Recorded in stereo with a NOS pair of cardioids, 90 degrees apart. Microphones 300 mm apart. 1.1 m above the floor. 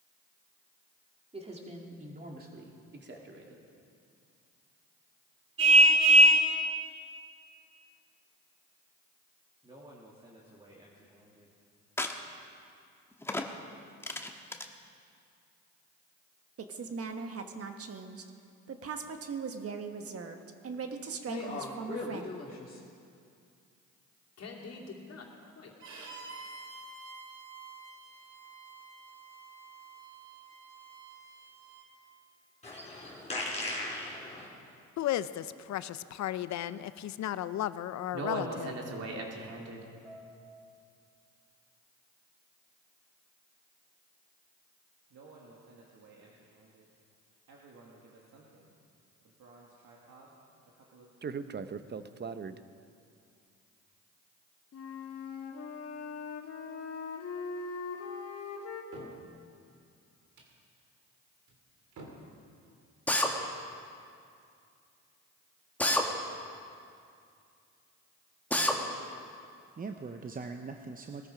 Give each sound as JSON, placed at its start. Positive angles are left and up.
{"t": 1.3, "sound": "a man speaking", "azimuth_deg": -20, "distance_m": 3.0}
{"t": 5.6, "sound": "a car horn", "azimuth_deg": -45, "distance_m": 6.5}
{"t": 9.6, "sound": "a man speaking", "azimuth_deg": -15, "distance_m": 2.5}
{"t": 12.0, "sound": "a crack", "azimuth_deg": 10, "distance_m": 1.2}
{"t": 16.6, "sound": "a woman speaking", "azimuth_deg": -50, "distance_m": 1.5}
{"t": 21.3, "sound": "a woman speaking", "azimuth_deg": 30, "distance_m": 2.0}
{"t": 24.4, "sound": "a man speaking", "azimuth_deg": 55, "distance_m": 3.0}
{"t": 25.8, "sound": "a violin", "azimuth_deg": -70, "distance_m": 2.5}
{"t": 32.6, "sound": "a bird", "azimuth_deg": 20, "distance_m": 5.0}
{"t": 35.0, "sound": "a woman speaking", "azimuth_deg": 65, "distance_m": 0.6}
{"t": 38.1, "sound": "a man speaking", "azimuth_deg": -55, "distance_m": 3.0}
{"t": 40.0, "sound": "a piano", "azimuth_deg": -5, "distance_m": 4.0}
{"t": 45.1, "sound": "a man speaking", "azimuth_deg": -65, "distance_m": 2.0}
{"t": 51.2, "sound": "a man speaking", "azimuth_deg": -35, "distance_m": 0.8}
{"t": 54.7, "sound": "a flute", "azimuth_deg": 55, "distance_m": 2.0}
{"t": 58.9, "sound": "a cupboard door", "azimuth_deg": -70, "distance_m": 3.0}
{"t": 63.1, "sound": "a drill", "azimuth_deg": 5, "distance_m": 1.8}
{"t": 69.8, "sound": "a man speaking", "azimuth_deg": -30, "distance_m": 0.8}